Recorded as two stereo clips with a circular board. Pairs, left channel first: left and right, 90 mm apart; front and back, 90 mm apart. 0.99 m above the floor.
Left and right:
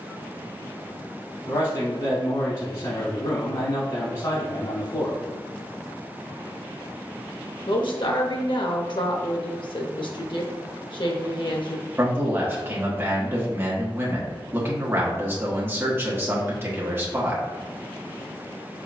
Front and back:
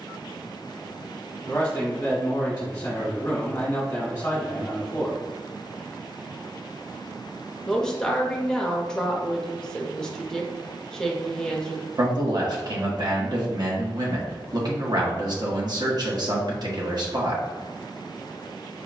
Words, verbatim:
Thrusting the bed more into the center of the room, I knelt down beside the man on the floor. "No starving now, Trotwood," said Mister Dick, shaking hands with... From the left came a band of men and women, looking around as though in search of some particular spot.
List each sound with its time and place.
1.5 s a man speaking: 55° left, 1.1 m
7.7 s a woman speaking: 85° left, 0.9 m
12.0 s a man speaking: 150° right, 1.2 m